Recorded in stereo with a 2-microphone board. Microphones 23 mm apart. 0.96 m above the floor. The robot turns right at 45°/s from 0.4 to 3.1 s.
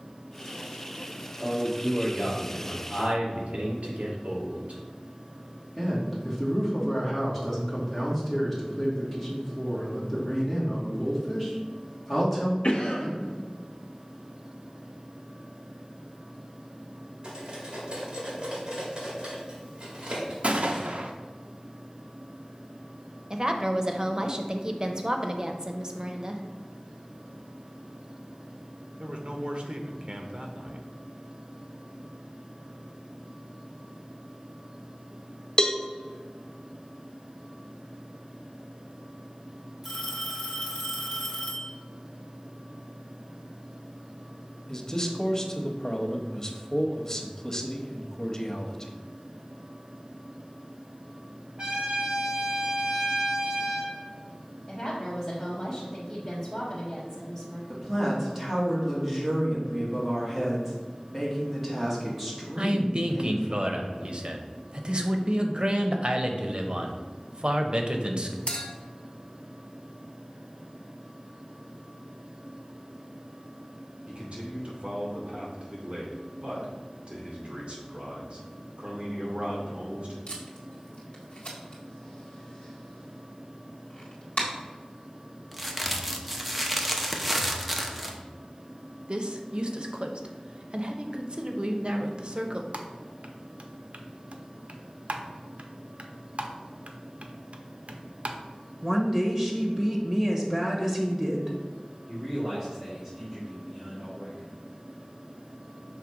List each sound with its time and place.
1.4 s a man speaking: 175° right, 2 m; by 4.8 s 95° right, 2 m
5.8 s a man speaking: centre (ahead or behind), 2 m
12.6 s a cough: 55° left (ahead or behind), 1.4 m
17.2 s cutlery clinking: 45° right (ahead or behind), 2.0 m
20.4 s a gunshot: 70° right (ahead or behind), 0.6 m
23.3 s a woman speaking: 30° right (ahead or behind), 0.7 m
29.0 s a man speaking: 50° right (ahead or behind), 0.9 m
35.6 s a cowbell: 35° left (ahead or behind), 0.6 m
39.8 s a phone ringing: centre (ahead or behind), 1.9 m
44.7 s a man speaking: 30° left (ahead or behind), 0.8 m
51.6 s a trumpet: 45° right (ahead or behind), 1.4 m
54.7 s a woman speaking: 10° left (ahead or behind), 2 m
57.7 s a woman speaking: 5° right (ahead or behind), 2 m
62.6 s a man speaking: 40° right (ahead or behind), 0.7 m
68.5 s a clink: 60° left (ahead or behind), 1.3 m
74.1 s a man speaking: 55° right (ahead or behind), 2 m
80.3 s tape being pulled: 45° left (ahead or behind), 1.9 m
85.5 s a crack: 5° right (ahead or behind), 0.7 m
89.1 s a woman speaking: 45° right (ahead or behind), 0.7 m
92.7 s typing on a keyboard: 70° right (ahead or behind), 0.6 m
98.8 s a woman speaking: 10° right (ahead or behind), 0.9 m
102.1 s a man speaking: 35° right (ahead or behind), 2 m